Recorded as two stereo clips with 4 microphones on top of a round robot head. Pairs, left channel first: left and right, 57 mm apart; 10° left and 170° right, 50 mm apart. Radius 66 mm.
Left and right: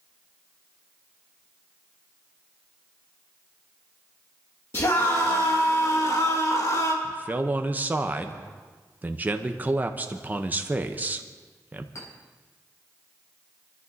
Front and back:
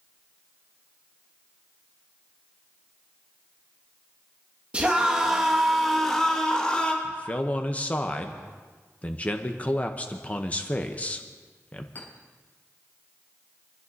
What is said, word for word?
Fell on his side, then gently collapsed upon his face, and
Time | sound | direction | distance
4.7 | a scream | 125° left | 1.8 m
7.0 | a man speaking | 40° right | 0.8 m
11.9 | a clink | 55° left | 7.5 m